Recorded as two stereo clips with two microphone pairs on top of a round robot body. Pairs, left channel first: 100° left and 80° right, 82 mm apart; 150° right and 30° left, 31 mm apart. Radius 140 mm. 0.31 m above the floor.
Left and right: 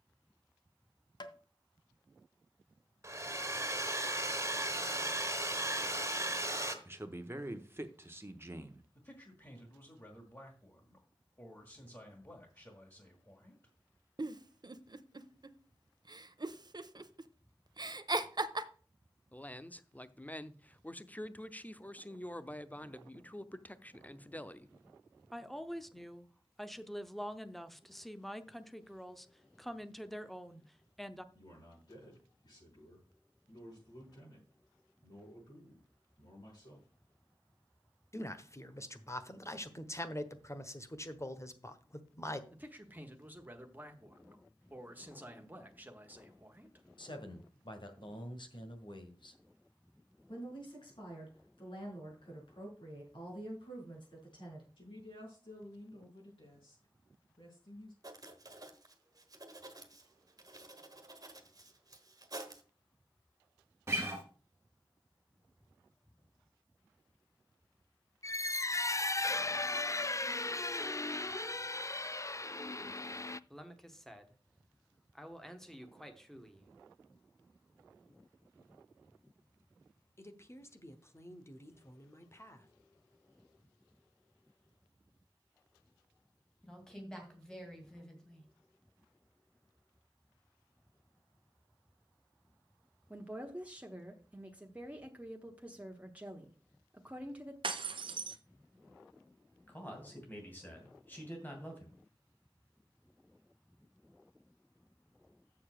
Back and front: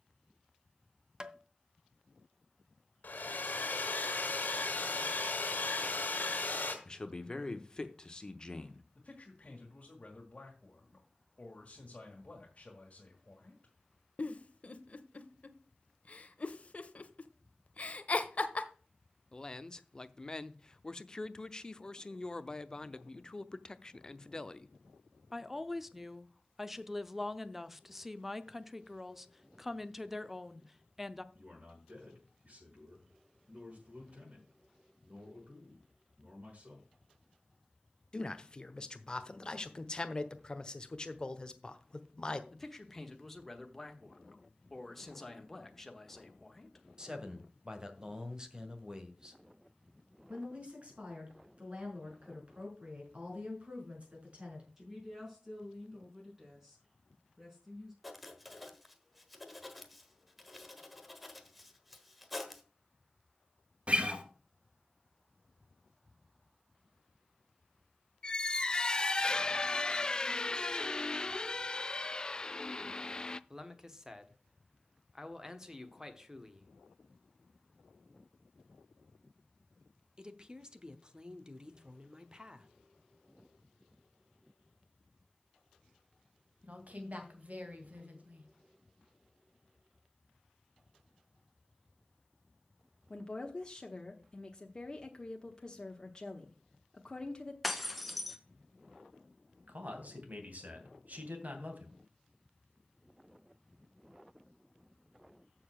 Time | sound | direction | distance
1.2 | tapping | 85° left | 1.1 m
3.0 | a hair dryer | 130° right | 2.5 m
6.8 | a man speaking | 85° right | 1.2 m
8.9 | a man speaking | 155° left | 2 m
14.2 | a giggle | 105° right | 0.9 m
19.3 | a man speaking | 155° left | 0.9 m
25.3 | a woman speaking | straight ahead | 0.9 m
31.3 | a man speaking | 65° left | 6.5 m
38.1 | a man speaking | 150° left | 1.4 m
42.5 | a man speaking | 55° right | 1.5 m
47.0 | a man speaking | 90° left | 1.9 m
50.3 | a woman speaking | 75° left | 5 m
54.8 | a woman speaking | 105° left | 5 m
58.0 | writing | 50° right | 1.6 m
63.9 | a guitar | 20° right | 1.4 m
68.2 | a squeak | 145° left | 0.5 m
73.5 | a man speaking | 10° left | 1.6 m
80.2 | a woman speaking | 55° left | 1.3 m
86.6 | a woman speaking | 15° left | 3 m
93.1 | a woman speaking | 100° right | 1.5 m
97.6 | breaking glass | 60° right | 0.8 m
99.7 | a man speaking | 30° left | 3 m